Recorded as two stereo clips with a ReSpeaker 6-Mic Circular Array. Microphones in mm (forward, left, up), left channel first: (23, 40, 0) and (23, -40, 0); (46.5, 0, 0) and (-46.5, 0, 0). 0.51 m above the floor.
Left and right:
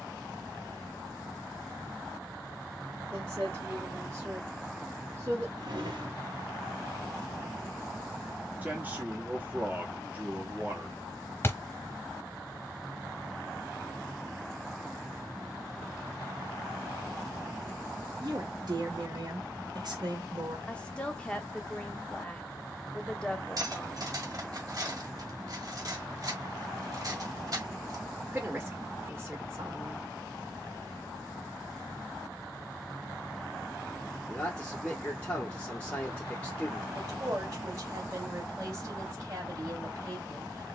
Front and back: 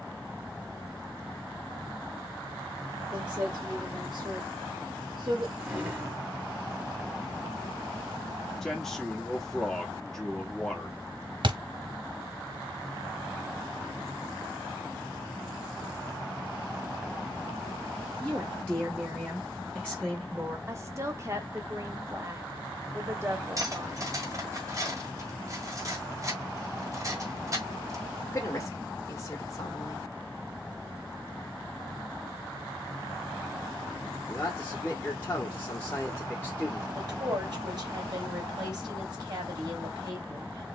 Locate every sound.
3.1 s a woman speaking: 140° right, 1.7 m
5.6 s a drawer: 110° right, 1.4 m
8.6 s a man speaking: 80° right, 1.3 m
11.4 s a thud: 150° left, 0.6 m
18.2 s a woman speaking: 110° right, 1.3 m
20.7 s a woman speaking: 155° left, 0.9 m
23.6 s cutlery clinking: 130° right, 1.6 m
28.3 s a woman speaking: 30° right, 1.5 m
34.3 s a man speaking: 40° left, 1.4 m
37.0 s a woman speaking: 140° right, 2.5 m